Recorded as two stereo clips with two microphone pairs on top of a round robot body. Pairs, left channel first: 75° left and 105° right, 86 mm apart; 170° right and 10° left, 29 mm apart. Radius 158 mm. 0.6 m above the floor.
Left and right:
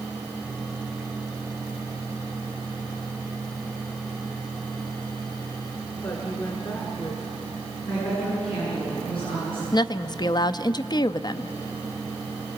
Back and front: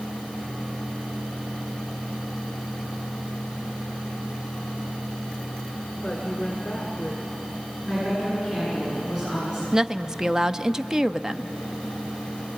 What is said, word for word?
But he went backward. Nothing must be allowed to interfere with them.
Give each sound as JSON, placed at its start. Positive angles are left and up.
{"t": 5.9, "sound": "a woman speaking", "azimuth_deg": 130, "distance_m": 2.5}
{"t": 7.8, "sound": "a woman speaking", "azimuth_deg": 90, "distance_m": 9.0}
{"t": 9.7, "sound": "a woman speaking", "azimuth_deg": 80, "distance_m": 0.7}